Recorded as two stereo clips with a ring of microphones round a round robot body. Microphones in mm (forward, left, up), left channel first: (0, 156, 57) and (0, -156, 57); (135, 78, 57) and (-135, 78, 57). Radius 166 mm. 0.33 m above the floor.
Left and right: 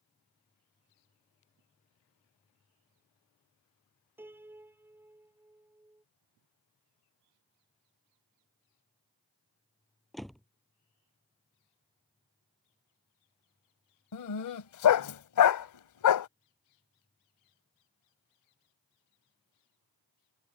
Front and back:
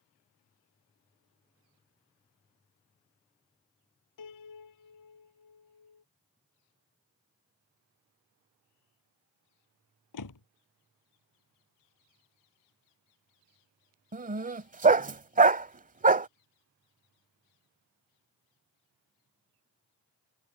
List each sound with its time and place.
4.2 s a piano: 5° right
10.1 s a door slam: straight ahead
14.1 s a dog barking: 120° left